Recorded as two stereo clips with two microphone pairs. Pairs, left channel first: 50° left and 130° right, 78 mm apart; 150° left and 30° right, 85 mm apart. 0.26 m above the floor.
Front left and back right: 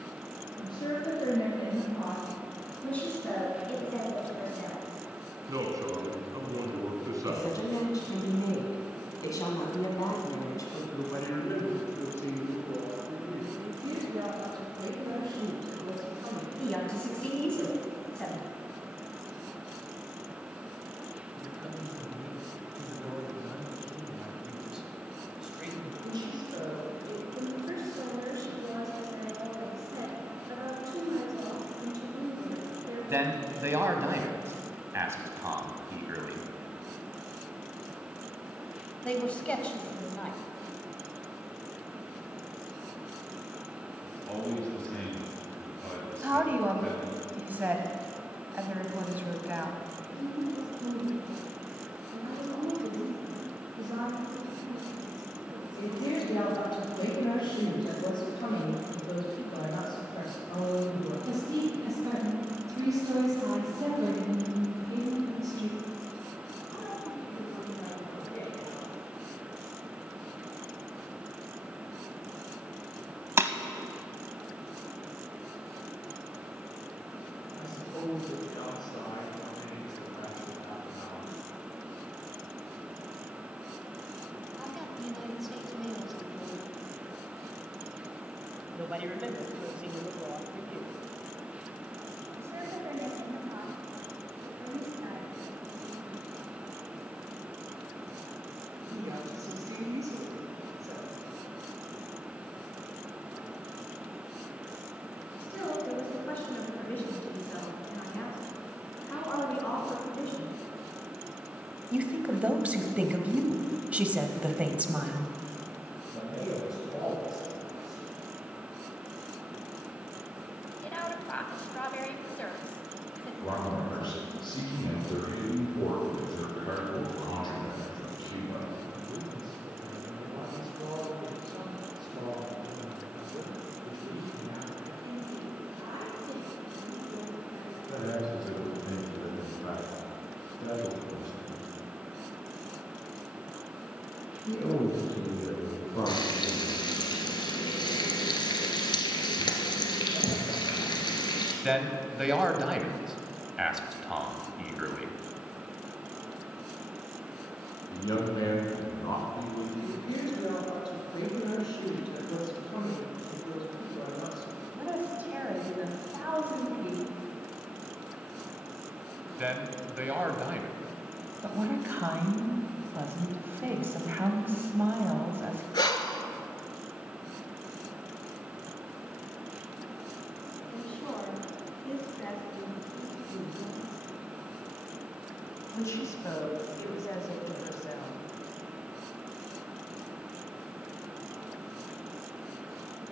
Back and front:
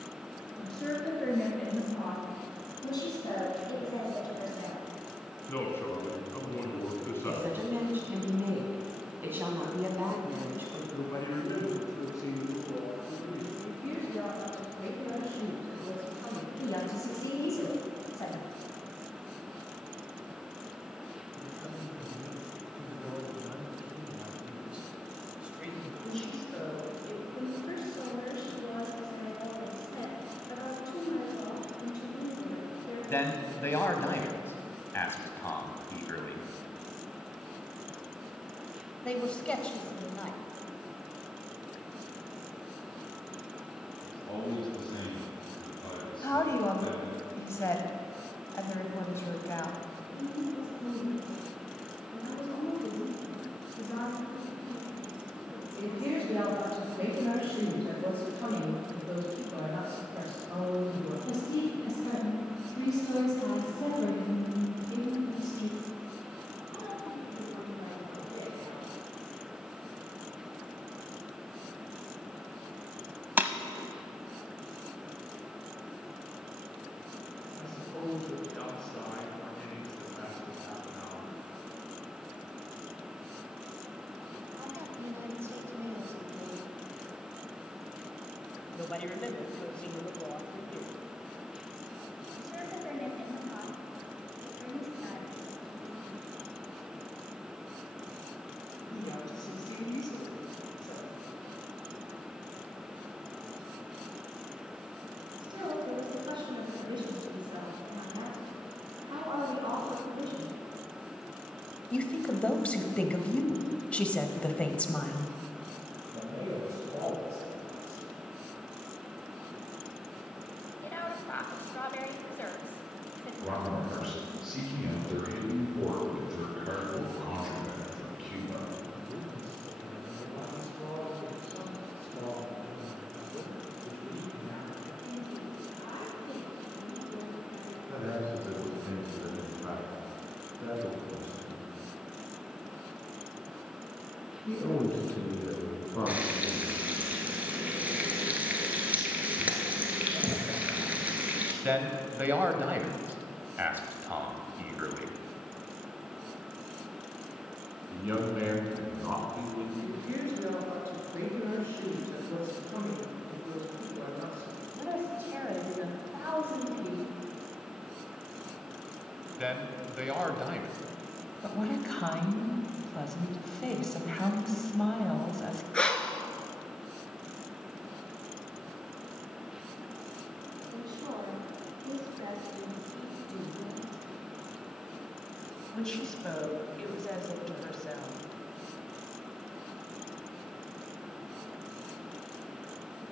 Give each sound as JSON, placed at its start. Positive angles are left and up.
{"t": 0.6, "sound": "a woman speaking", "azimuth_deg": 65, "distance_m": 4.0}
{"t": 2.8, "sound": "a woman speaking", "azimuth_deg": 120, "distance_m": 2.5}
{"t": 5.5, "sound": "a man speaking", "azimuth_deg": -155, "distance_m": 2.0}
{"t": 7.3, "sound": "a woman speaking", "azimuth_deg": 30, "distance_m": 1.6}
{"t": 10.9, "sound": "a man speaking", "azimuth_deg": 100, "distance_m": 2.5}
{"t": 13.6, "sound": "a woman speaking", "azimuth_deg": -135, "distance_m": 2.0}
{"t": 16.6, "sound": "a woman speaking", "azimuth_deg": 125, "distance_m": 1.5}
{"t": 21.4, "sound": "a man speaking", "azimuth_deg": -80, "distance_m": 1.0}
{"t": 26.0, "sound": "a woman speaking", "azimuth_deg": -130, "distance_m": 3.5}
{"t": 27.4, "sound": "a woman speaking", "azimuth_deg": -170, "distance_m": 3.5}
{"t": 33.1, "sound": "a man speaking", "azimuth_deg": -165, "distance_m": 1.2}
{"t": 39.0, "sound": "a man speaking", "azimuth_deg": 100, "distance_m": 1.0}
{"t": 44.0, "sound": "a man speaking", "azimuth_deg": 125, "distance_m": 4.0}
{"t": 46.2, "sound": "a woman speaking", "azimuth_deg": 180, "distance_m": 1.2}
{"t": 50.1, "sound": "a woman speaking", "azimuth_deg": -145, "distance_m": 3.5}
{"t": 55.8, "sound": "a woman speaking", "azimuth_deg": 35, "distance_m": 5.0}
{"t": 61.2, "sound": "a woman speaking", "azimuth_deg": -170, "distance_m": 3.0}
{"t": 66.7, "sound": "a woman speaking", "azimuth_deg": -10, "distance_m": 4.5}
{"t": 73.4, "sound": "breaking glass", "azimuth_deg": -95, "distance_m": 0.7}
{"t": 77.6, "sound": "a man speaking", "azimuth_deg": 65, "distance_m": 3.0}
{"t": 84.6, "sound": "a woman speaking", "azimuth_deg": -50, "distance_m": 1.2}
{"t": 88.8, "sound": "a man speaking", "azimuth_deg": -160, "distance_m": 0.9}
{"t": 92.3, "sound": "a woman speaking", "azimuth_deg": -120, "distance_m": 1.8}
{"t": 98.9, "sound": "a woman speaking", "azimuth_deg": -170, "distance_m": 4.0}
{"t": 105.4, "sound": "a woman speaking", "azimuth_deg": -15, "distance_m": 3.0}
{"t": 111.9, "sound": "a woman speaking", "azimuth_deg": -160, "distance_m": 0.9}
{"t": 116.1, "sound": "a man speaking", "azimuth_deg": 20, "distance_m": 3.0}
{"t": 120.8, "sound": "a woman speaking", "azimuth_deg": 105, "distance_m": 1.0}
{"t": 123.4, "sound": "a man speaking", "azimuth_deg": 50, "distance_m": 5.5}
{"t": 128.8, "sound": "a man speaking", "azimuth_deg": -140, "distance_m": 4.0}
{"t": 135.0, "sound": "a woman speaking", "azimuth_deg": -170, "distance_m": 4.0}
{"t": 137.9, "sound": "a man speaking", "azimuth_deg": 35, "distance_m": 3.0}
{"t": 144.5, "sound": "a man speaking", "azimuth_deg": 80, "distance_m": 2.5}
{"t": 146.1, "sound": "frying", "azimuth_deg": 45, "distance_m": 1.2}
{"t": 151.6, "sound": "a man speaking", "azimuth_deg": -65, "distance_m": 1.0}
{"t": 157.9, "sound": "a man speaking", "azimuth_deg": 35, "distance_m": 2.0}
{"t": 159.8, "sound": "a woman speaking", "azimuth_deg": 30, "distance_m": 3.5}
{"t": 164.7, "sound": "a woman speaking", "azimuth_deg": -85, "distance_m": 1.9}
{"t": 169.4, "sound": "a man speaking", "azimuth_deg": -105, "distance_m": 1.0}
{"t": 171.4, "sound": "a woman speaking", "azimuth_deg": -135, "distance_m": 1.1}
{"t": 175.7, "sound": "breathing", "azimuth_deg": 75, "distance_m": 0.6}
{"t": 180.7, "sound": "a woman speaking", "azimuth_deg": -20, "distance_m": 1.9}
{"t": 182.5, "sound": "a woman speaking", "azimuth_deg": -120, "distance_m": 3.0}
{"t": 185.7, "sound": "a woman speaking", "azimuth_deg": 70, "distance_m": 1.3}